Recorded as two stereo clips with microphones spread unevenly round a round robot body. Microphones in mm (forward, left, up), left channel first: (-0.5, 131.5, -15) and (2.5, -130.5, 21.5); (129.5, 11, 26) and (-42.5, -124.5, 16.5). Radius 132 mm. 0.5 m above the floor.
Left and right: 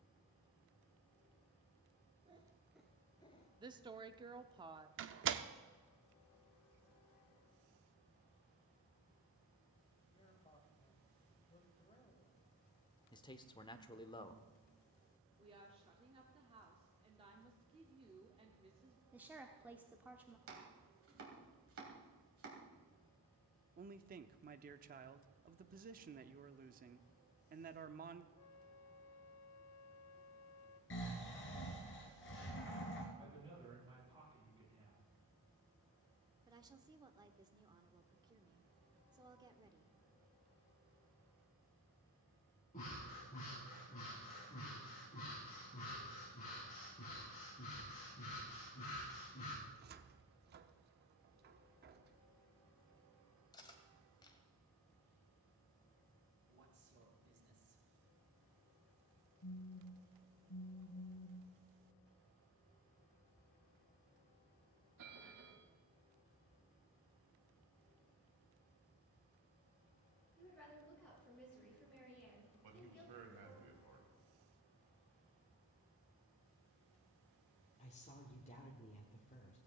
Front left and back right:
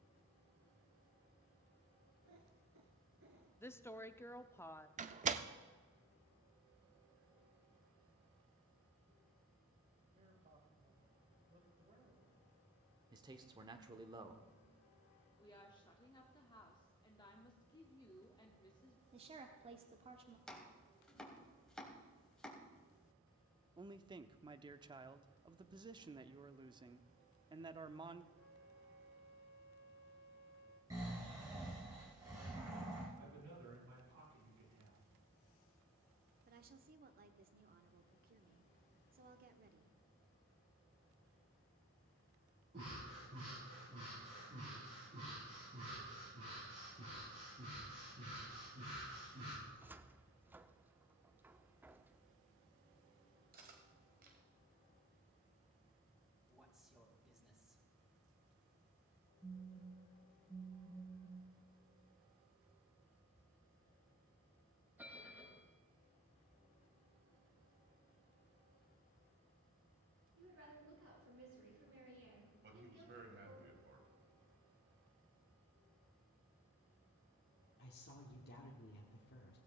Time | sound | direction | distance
2.2 | a cat meowing | 155° right | 1.6 m
3.6 | a woman speaking | 25° right | 0.7 m
5.0 | a door slam | 115° right | 0.8 m
10.1 | a man speaking | 155° left | 2.5 m
13.1 | a man speaking | 155° left | 0.9 m
15.4 | a woman speaking | 20° right | 1.5 m
19.1 | a woman speaking | straight behind | 0.8 m
20.5 | chopping | 50° right | 3 m
23.8 | a man speaking | 115° right | 0.7 m
28.4 | a flute | 75° left | 0.9 m
30.9 | snoring | 140° left | 2.5 m
33.1 | a man speaking | 165° right | 7.5 m
36.5 | a woman speaking | 165° right | 1.1 m
42.7 | breathing | 155° left | 7 m
49.6 | a cupboard door | 75° right | 0.7 m
53.5 | cutlery clinking | 165° left | 1.8 m
56.5 | a man speaking | 55° right | 4 m
59.4 | a phone buzzing | 130° left | 0.7 m
65.0 | a bell | 60° right | 7 m
70.4 | a woman speaking | 175° left | 7 m
72.6 | a man speaking | 105° right | 3.5 m
77.8 | a woman speaking | 45° left | 1.5 m